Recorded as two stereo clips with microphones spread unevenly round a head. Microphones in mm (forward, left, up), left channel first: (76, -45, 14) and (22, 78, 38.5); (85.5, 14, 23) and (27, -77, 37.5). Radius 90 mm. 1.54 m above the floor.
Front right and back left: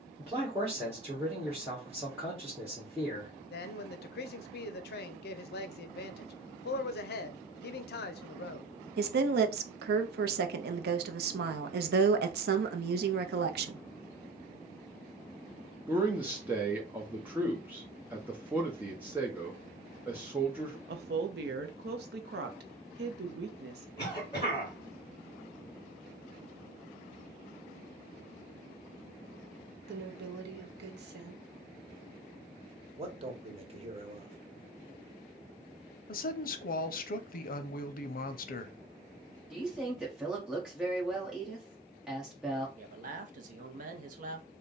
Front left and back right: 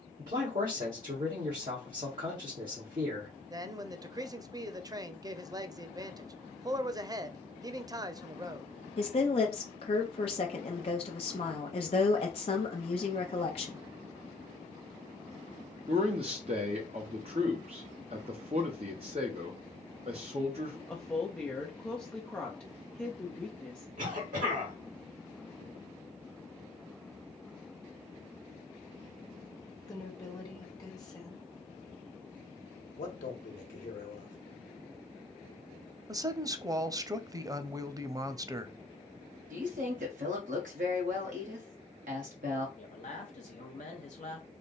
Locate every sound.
0.2 s a man speaking: 165° right, 1.3 m
3.5 s a man speaking: 65° right, 0.5 m
9.0 s a woman speaking: 110° left, 0.6 m
15.9 s a man speaking: 170° right, 0.7 m
20.9 s a woman speaking: 140° left, 0.6 m
24.0 s a cough: 135° right, 1.8 m
29.9 s a woman speaking: 120° left, 1.0 m
33.0 s a man speaking: 70° left, 1.1 m
36.1 s a man speaking: 60° right, 0.6 m
39.5 s a woman speaking: 160° right, 1.0 m
42.8 s a man speaking: 110° left, 0.7 m